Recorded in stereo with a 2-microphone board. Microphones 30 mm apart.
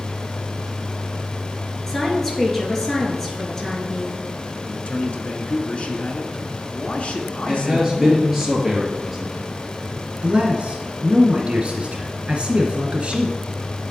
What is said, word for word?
Simon Screecher was silenced for the time being. Turning to Vancouver, she added, "Why should I?" It has been so very pleasant. Alas, no, my dear sister. I see a flock of sheep.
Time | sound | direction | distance
1.9 | a woman speaking | 10° left (ahead or behind) | 2.5 m
4.7 | a man speaking | 50° left (ahead or behind) | 1.5 m
7.5 | a man speaking | 5° right (ahead or behind) | 2.5 m
10.2 | a man speaking | 40° right (ahead or behind) | 2 m